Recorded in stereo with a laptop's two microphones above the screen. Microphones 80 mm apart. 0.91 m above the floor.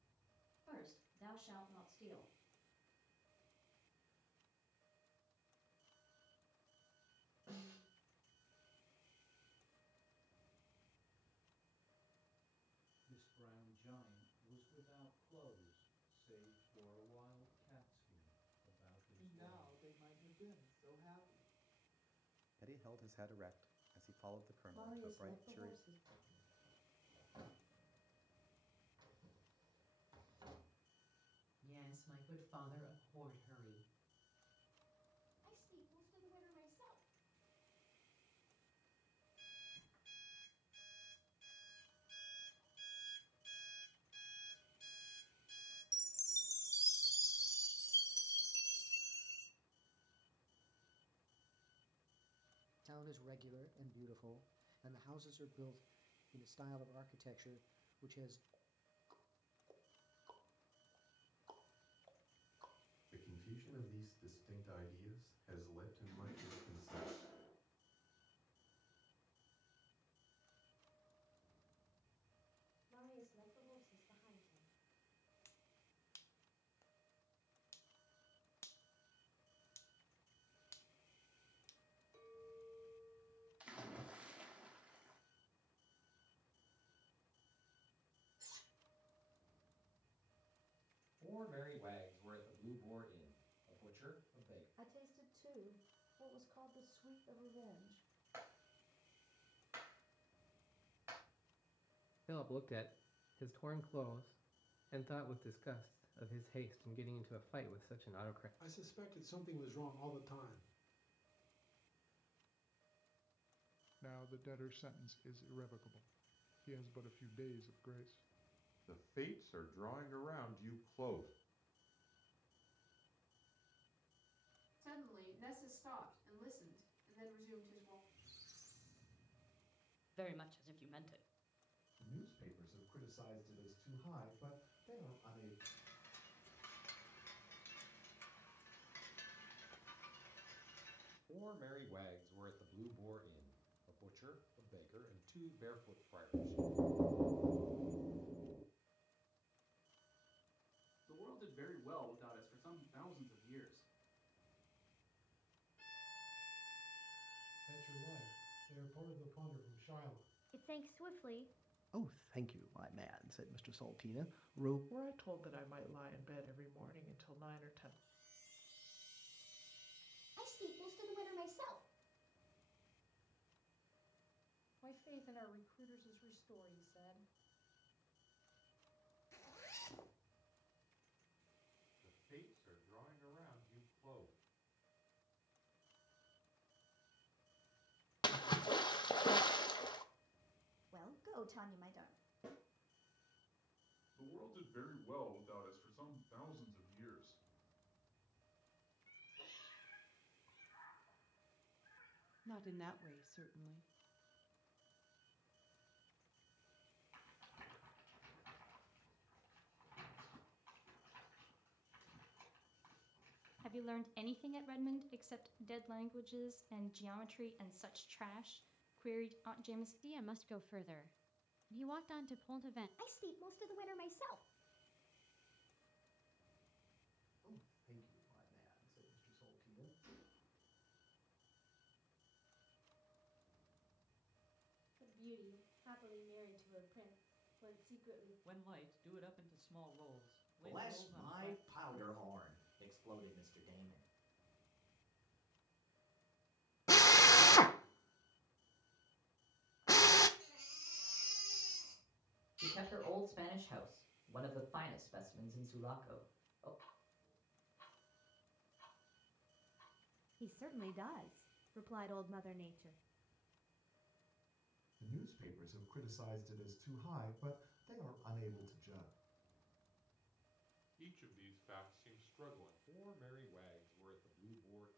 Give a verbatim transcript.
First, thou shalt not steal. This brown giant was without clothes, save for a wild catskin about his And now body. They might have been so happy. Teddy held his head erect as he followed the colonel into a bright, cheery... Yes, my good father abhorred hurry. I sleep most of the winter myself. Town is regular and beautiful, and the houses are built in a style of architecture which has The confusion of these distinct ideas has led to much misconception. Marius left the horses behind him. Four merry wags were at the Blue Boar Inn, a butcher, a baker. I tasted, too, what was called the sweet of revenge. Philip looked at his torn clothes and thought with disgust of his haste in getting into a fight with such an autocrat. I suspected something was wrong all the time. Now the debtor's sentence is irrevocable. He has but a few days of grace. The fates are drawing around you close. Suddenly, Nessus stopped and listened, and then resumed his walk. Very much as if you meant it. The newspapers have criticized it as too high, but they are unable. Four merry wags were at the Blue Boar Inn, a butcher, a baker, and two barefoot friars. The world did very well without us for some thousands of years. That's your life. They are part of the plunder from Shiloh. It sank swiftly. Oh, thank you, my man, said Mister Saltina. Ro- Were I told that I might lie in bed every morning until nine or ten. I sleep most of the winter myself. My faith in our recruiters is restored, he said. The fates are drawing around you close. Well, go, Tanya, my darling. The world did very well without us for some thousands of years. Not in that way, certainly. Have you learned anything at Redmond except dead languages and geometry and such trash? Queried Aunt Jameson. See, I must go further. And he walked on to Pont-Aven. I sleep most of the winter myself. Oh, thank you, my man, said Mister Saltina. The beauty, happily married to her prince, went secretly. When light, do it up into small rolls. Lay Bless rolls my powder horn, exploded Mister Damon. She kept her old Spanish house, one of the finest specimens in Sulaco. Oh. He certainly does, replied Old Mother Nature. The newspapers have criticized it as too high, but they are unable to judge. Each of these facts seems struggling. Four merry wags were at the Blue Boar.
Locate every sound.
0.7 s a woman speaking: 10° right (ahead or behind), 4.5 m
7.5 s a snare drum: 35° right (ahead or behind), 4 m
13.1 s a man speaking: 20° left (ahead or behind), 3.5 m
19.2 s a woman speaking: 60° right (ahead or behind), 3 m
22.6 s a man speaking: 35° right (ahead or behind), 1.1 m
24.7 s a woman speaking: 80° right, 1.6 m
26.1 s a drawer: 75° right (ahead or behind), 3 m
31.6 s a woman speaking: 15° right (ahead or behind), 4 m
35.4 s a woman speaking: 35° right (ahead or behind), 5 m
39.4 s an alarm clock: 10° left (ahead or behind), 4 m
45.9 s a chime: 40° left (ahead or behind), 0.7 m
52.9 s a man speaking: 65° right (ahead or behind), 0.7 m
58.5 s ticking: 75° right (ahead or behind), 1.0 m
63.1 s a man speaking: 5° right (ahead or behind), 4.5 m
66.1 s a splash: centre (ahead or behind), 4 m
72.9 s a woman speaking: 5° right (ahead or behind), 3.5 m
75.5 s a finger snap: 40° left (ahead or behind), 0.6 m
82.1 s a clink: 40° right (ahead or behind), 2.5 m
83.6 s a splash: 15° right (ahead or behind), 0.9 m
88.4 s cutlery clinking: 55° right (ahead or behind), 2 m
91.2 s a man speaking: 35° right (ahead or behind), 5 m
94.8 s a woman speaking: 55° right (ahead or behind), 3 m
98.3 s a clap: 35° right (ahead or behind), 3 m
102.3 s a man speaking: 25° left (ahead or behind), 0.5 m
108.6 s a man speaking: 50° left (ahead or behind), 1.5 m
114.0 s a man speaking: 15° left (ahead or behind), 0.6 m
118.9 s a man speaking: 45° left (ahead or behind), 1.0 m
124.8 s a woman speaking: 30° right (ahead or behind), 5.5 m
128.1 s a squeak: 45° right (ahead or behind), 2.5 m
130.2 s a woman speaking: 10° left (ahead or behind), 1.5 m
132.0 s a man speaking: 10° left (ahead or behind), 2.5 m
135.6 s a chime: 30° left (ahead or behind), 0.9 m
141.3 s a man speaking: 55° right (ahead or behind), 1.6 m
146.3 s knocking: 5° right (ahead or behind), 0.8 m
151.1 s a man speaking: 20° left (ahead or behind), 2.5 m
155.8 s a violin: 15° left (ahead or behind), 2.5 m
157.7 s a man speaking: 30° right (ahead or behind), 5.5 m
160.5 s a woman speaking: 25° left (ahead or behind), 0.6 m
161.9 s a man speaking: 10° right (ahead or behind), 0.7 m
164.9 s a woman speaking: 25° right (ahead or behind), 1.2 m
168.0 s a chime: 25° left (ahead or behind), 2.5 m
170.4 s a woman speaking: 50° right (ahead or behind), 1.7 m
174.8 s a woman speaking: 45° left (ahead or behind), 1.7 m
179.3 s a zipper: 40° left (ahead or behind), 0.6 m
182.0 s a man speaking: 15° right (ahead or behind), 4.5 m
188.2 s a splash: 85° left, 0.8 m
190.9 s a woman speaking: 55° right (ahead or behind), 1.6 m
192.4 s a snare drum: 15° right (ahead or behind), 3.5 m
194.2 s a man speaking: 15° left (ahead or behind), 3.5 m
199.1 s a cat meowing: 60° left (ahead or behind), 1.0 m
202.4 s a woman speaking: 10° right (ahead or behind), 0.7 m
207.1 s a rattle: 30° right (ahead or behind), 5.5 m
213.6 s a woman speaking: 10° right (ahead or behind), 1.3 m
220.0 s a woman speaking: 10° right (ahead or behind), 0.6 m
223.0 s a woman speaking: 25° left (ahead or behind), 0.7 m
227.4 s a man speaking: 10° left (ahead or behind), 3.5 m
230.0 s a gunshot: 35° right (ahead or behind), 5.5 m
235.0 s a woman speaking: 75° right (ahead or behind), 2 m
238.4 s a man speaking: 10° right (ahead or behind), 1.0 m
240.6 s a man speaking: 65° right (ahead or behind), 2.5 m
246.9 s a drill: 50° left (ahead or behind), 0.8 m
250.4 s a baby crying: 20° right (ahead or behind), 4 m
252.6 s a man speaking: 40° right (ahead or behind), 3.5 m
256.8 s ticking: 35° left (ahead or behind), 2.0 m
260.4 s a woman speaking: 25° right (ahead or behind), 0.7 m
265.0 s a man speaking: 40° right (ahead or behind), 3 m
271.0 s a man speaking: 10° right (ahead or behind), 2.0 m
272.9 s a man speaking: centre (ahead or behind), 1.1 m